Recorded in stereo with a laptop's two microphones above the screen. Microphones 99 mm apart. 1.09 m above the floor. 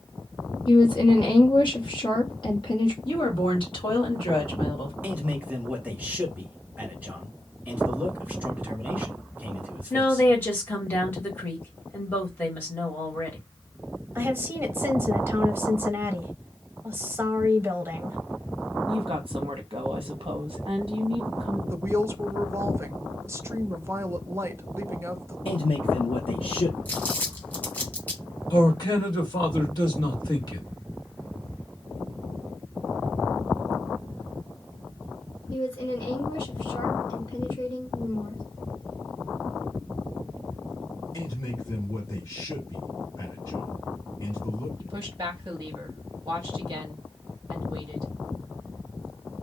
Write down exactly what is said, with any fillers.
He was in an anguish of sharp and penetrating... You are born to toil and drudge, my little... And make them what they should be, added John. And the look of strong determination came into his face. No, they had just come down to the creek, and both they must know already. I have seen it since in the town of Cincinnati. A sorry building. You've got somewhere to go, I suppose, and you needn't come... The wheels were revolving, a stream of violet light leaping out of them. And make them what they should. Our Canada father does not think it. He was in an anguish of sharp and penetrating remorse. And make them what they should be, added John. And the look... He pushed back the lever, watched again, and waited.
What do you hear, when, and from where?
0.7 s a woman speaking: 50° left (ahead or behind), 0.9 m
3.0 s a woman speaking: 55° left (ahead or behind), 1.1 m
5.0 s a man speaking: 20° right (ahead or behind), 0.8 m
9.9 s a woman speaking: 20° left (ahead or behind), 1.2 m
14.2 s a woman speaking: 25° right (ahead or behind), 0.9 m
18.9 s a woman speaking: 55° right (ahead or behind), 0.6 m
21.7 s a woman speaking: 25° right (ahead or behind), 0.6 m
25.4 s a man speaking: 65° left (ahead or behind), 0.5 m
26.9 s crumpling: 15° left (ahead or behind), 0.8 m
28.5 s a man speaking: 45° left (ahead or behind), 1.3 m
35.5 s a woman speaking: 40° left (ahead or behind), 1.2 m
41.1 s a man speaking: 35° left (ahead or behind), 1.6 m
44.8 s a woman speaking: 35° right (ahead or behind), 0.7 m